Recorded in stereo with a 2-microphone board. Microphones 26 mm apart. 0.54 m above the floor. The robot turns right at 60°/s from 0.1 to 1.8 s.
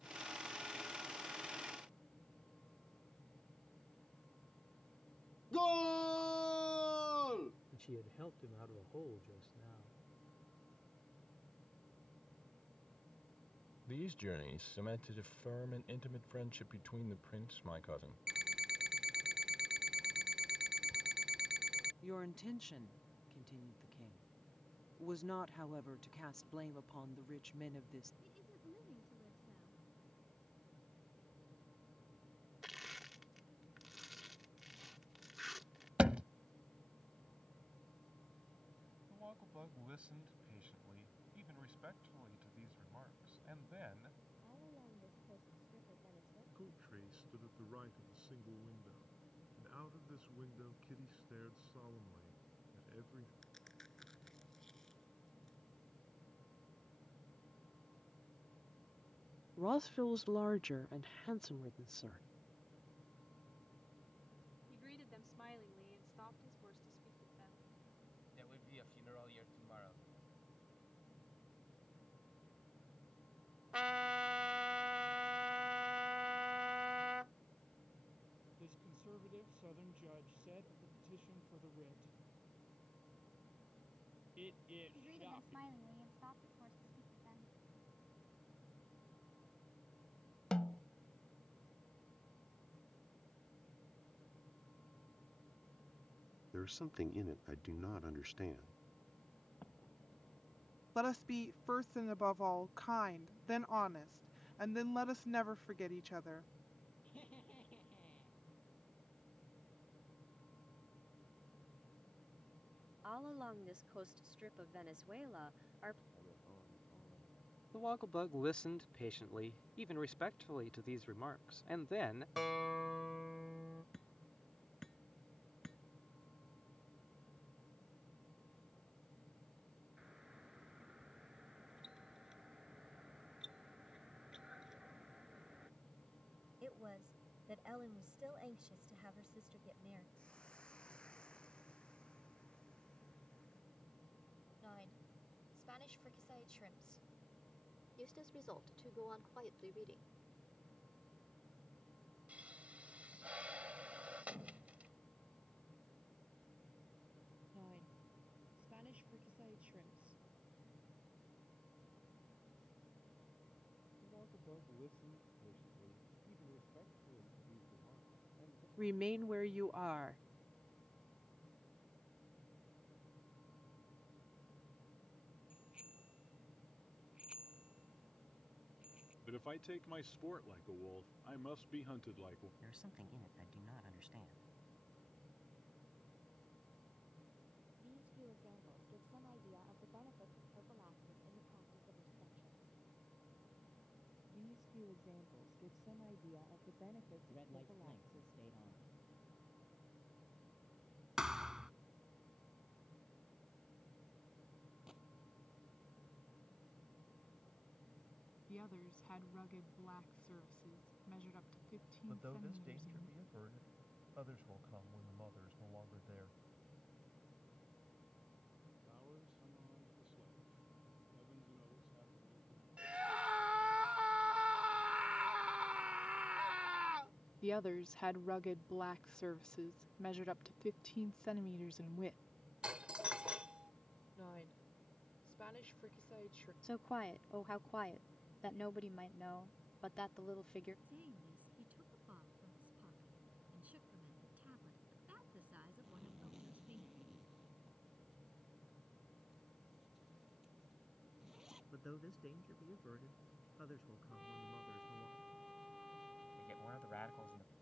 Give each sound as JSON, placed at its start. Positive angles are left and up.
{"t": 5.5, "sound": "a shout", "side_deg": 35}
{"t": 7.7, "sound": "a man speaking", "side_deg": 35}
{"t": 13.9, "sound": "a man speaking", "side_deg": 65}
{"t": 18.3, "sound": "an alarm clock", "side_deg": -30}
{"t": 22.0, "sound": "a woman speaking", "side_deg": 15}
{"t": 28.2, "sound": "a woman speaking", "side_deg": 5}
{"t": 32.6, "sound": "crushing", "side_deg": -5}
{"t": 36.0, "sound": "a thud", "side_deg": -55}
{"t": 39.1, "sound": "a man speaking", "side_deg": -55}
{"t": 44.4, "sound": "a woman speaking", "side_deg": -30}
{"t": 46.5, "sound": "a man speaking", "side_deg": -35}
{"t": 53.4, "sound": "a crack", "side_deg": 15}
{"t": 59.6, "sound": "a woman speaking", "side_deg": 20}
{"t": 64.7, "sound": "a woman speaking", "side_deg": 10}
{"t": 68.4, "sound": "a man speaking", "side_deg": 50}
{"t": 73.7, "sound": "a trumpet", "side_deg": -35}
{"t": 78.6, "sound": "a woman speaking", "side_deg": -45}
{"t": 84.9, "sound": "a woman speaking", "side_deg": -55}
{"t": 90.5, "sound": "a snare drum", "side_deg": 35}
{"t": 96.5, "sound": "a man speaking", "side_deg": -5}
{"t": 99.6, "sound": "an explosion", "side_deg": 80}
{"t": 101.0, "sound": "a woman speaking", "side_deg": 0}
{"t": 107.0, "sound": "laughter", "side_deg": 50}
{"t": 113.0, "sound": "a woman speaking", "side_deg": -40}
{"t": 116.1, "sound": "a man speaking", "side_deg": 65}
{"t": 117.7, "sound": "a man speaking", "side_deg": 40}
{"t": 122.4, "sound": "a guitar", "side_deg": -5}
{"t": 123.9, "sound": "hammering", "side_deg": 20}
{"t": 130.0, "sound": "a doorbell", "side_deg": -25}
{"t": 136.6, "sound": "a woman speaking", "side_deg": -40}
{"t": 140.2, "sound": "a hiss", "side_deg": 45}
{"t": 144.6, "sound": "a woman speaking", "side_deg": 35}
{"t": 148.0, "sound": "a woman speaking", "side_deg": 35}
{"t": 152.3, "sound": "a pop", "side_deg": -65}
{"t": 157.5, "sound": "a woman speaking", "side_deg": -60}
{"t": 164.0, "sound": "a man speaking", "side_deg": 60}
{"t": 168.8, "sound": "a woman speaking", "side_deg": -30}
{"t": 175.5, "sound": "a bicycle bell", "side_deg": -40}
{"t": 179.2, "sound": "a man speaking", "side_deg": 30}
{"t": 182.6, "sound": "a man speaking", "side_deg": -35}
{"t": 187.8, "sound": "a woman speaking", "side_deg": -85}
{"t": 194.3, "sound": "a woman speaking", "side_deg": -10}
{"t": 197.3, "sound": "a man speaking", "side_deg": 45}
{"t": 201.2, "sound": "a thud", "side_deg": -30}
{"t": 204.9, "sound": "a gunshot", "side_deg": -25}
{"t": 208.5, "sound": "a woman speaking", "side_deg": 45}
{"t": 212.1, "sound": "a man speaking", "side_deg": -65}
{"t": 218.8, "sound": "a man speaking", "side_deg": -35}
{"t": 222.8, "sound": "a scream", "side_deg": -55}
{"t": 227.4, "sound": "a woman speaking", "side_deg": 35}
{"t": 232.6, "sound": "a doorbell", "side_deg": -45}
{"t": 234.2, "sound": "a woman speaking", "side_deg": 55}
{"t": 236.6, "sound": "a woman speaking", "side_deg": 35}
{"t": 240.8, "sound": "a woman speaking", "side_deg": -80}
{"t": 245.8, "sound": "a zipper", "side_deg": -20}
{"t": 251.7, "sound": "a man speaking", "side_deg": 15}
{"t": 254.1, "sound": "a trumpet", "side_deg": -10}
{"t": 256.4, "sound": "a man speaking", "side_deg": 70}